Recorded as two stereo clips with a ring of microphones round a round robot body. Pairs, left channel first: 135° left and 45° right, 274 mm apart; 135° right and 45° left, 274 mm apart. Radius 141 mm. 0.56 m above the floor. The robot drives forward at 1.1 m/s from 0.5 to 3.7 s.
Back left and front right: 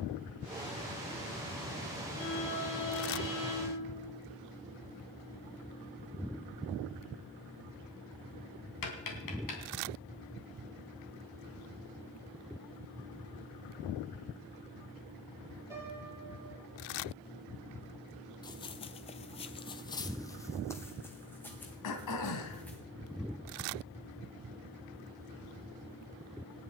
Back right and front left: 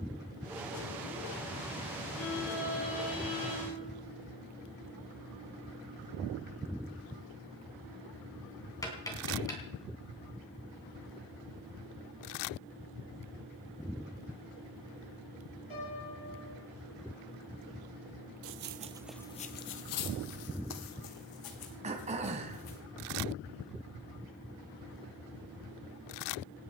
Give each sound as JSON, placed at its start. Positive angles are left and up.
{"t": 2.2, "sound": "a violin", "azimuth_deg": -175, "distance_m": 1.8}
{"t": 8.8, "sound": "tapping", "azimuth_deg": 145, "distance_m": 3.0}
{"t": 15.7, "sound": "a piano", "azimuth_deg": -125, "distance_m": 6.5}
{"t": 18.4, "sound": "running footsteps", "azimuth_deg": 65, "distance_m": 0.7}
{"t": 21.8, "sound": "throat clearing", "azimuth_deg": 110, "distance_m": 2.0}